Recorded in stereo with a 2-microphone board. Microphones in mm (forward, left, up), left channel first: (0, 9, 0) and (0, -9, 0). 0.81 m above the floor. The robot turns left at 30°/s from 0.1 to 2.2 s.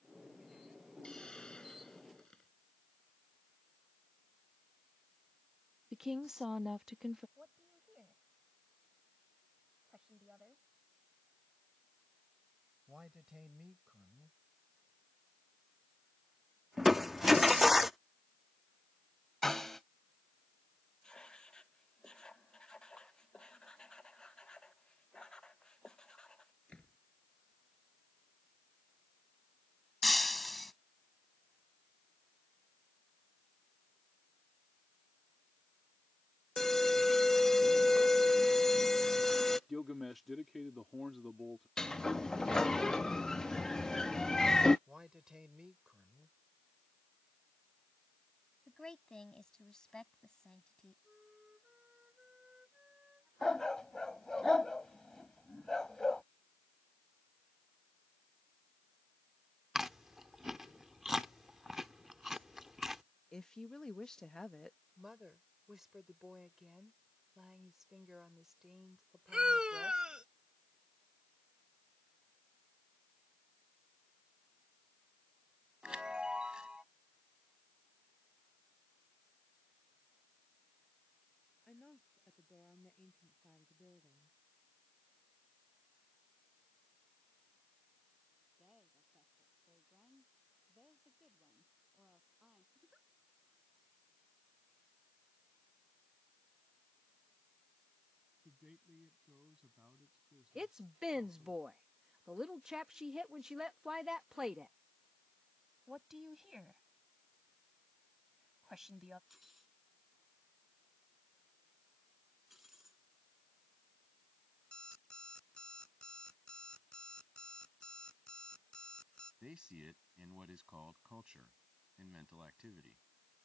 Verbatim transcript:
The king saw enough to confirm. What do you hear? Questioned the others. Why detain me, Colonel? Gilgamesh dedicated the horns of the bull to... Why detain me, Colonel? The great thing is to respect the sanctity. If you really wish to have it. Mother, whispered the boy again, laying his finger on the stains upon her breast. I knocked at the door on the ancient side of the building. There's a festive playground. There's a good one, or else I... Sedately it goes about its business. It's Ben's boy, the little chap she hit when she let fly that plate at. What do you hear? Questioned the other. They see it in what is called culture, in mental activity.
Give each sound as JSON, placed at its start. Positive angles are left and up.
{"t": 1.0, "sound": "a hiss", "azimuth_deg": 95}
{"t": 5.9, "sound": "a woman speaking", "side_deg": -35}
{"t": 7.4, "sound": "a woman speaking", "side_deg": -65}
{"t": 12.9, "sound": "a man speaking", "side_deg": -45}
{"t": 16.8, "sound": "crushing", "side_deg": -20}
{"t": 19.4, "sound": "a snare drum", "side_deg": 30}
{"t": 21.0, "sound": "writing", "side_deg": 75}
{"t": 26.7, "sound": "a door slam", "side_deg": 75}
{"t": 30.0, "sound": "breaking glass", "side_deg": 5}
{"t": 36.6, "sound": "an alarm", "side_deg": 25}
{"t": 39.7, "sound": "a man speaking", "side_deg": 0}
{"t": 41.8, "sound": "a sliding door", "side_deg": 45}
{"t": 44.9, "sound": "a man speaking", "side_deg": -50}
{"t": 48.7, "sound": "a woman speaking", "side_deg": 55}
{"t": 51.0, "sound": "a flute", "side_deg": -75}
{"t": 53.4, "sound": "a dog barking", "side_deg": 45}
{"t": 59.8, "sound": "chewing", "side_deg": -25}
{"t": 63.3, "sound": "a woman speaking", "side_deg": 35}
{"t": 65.0, "sound": "a woman speaking", "side_deg": -20}
{"t": 69.3, "sound": "a scream", "side_deg": -70}
{"t": 75.8, "sound": "a chime", "side_deg": -80}
{"t": 81.7, "sound": "a woman speaking", "side_deg": 65}
{"t": 88.6, "sound": "a woman speaking", "side_deg": -15}
{"t": 92.8, "sound": "a giggle", "side_deg": -70}
{"t": 98.5, "sound": "a man speaking", "side_deg": -50}
{"t": 100.5, "sound": "a woman speaking", "side_deg": -50}
{"t": 105.9, "sound": "a woman speaking", "side_deg": -25}
{"t": 109.3, "sound": "cutlery clinking", "side_deg": -15}
{"t": 114.7, "sound": "an alarm clock", "side_deg": 90}
{"t": 119.4, "sound": "a man speaking", "side_deg": -85}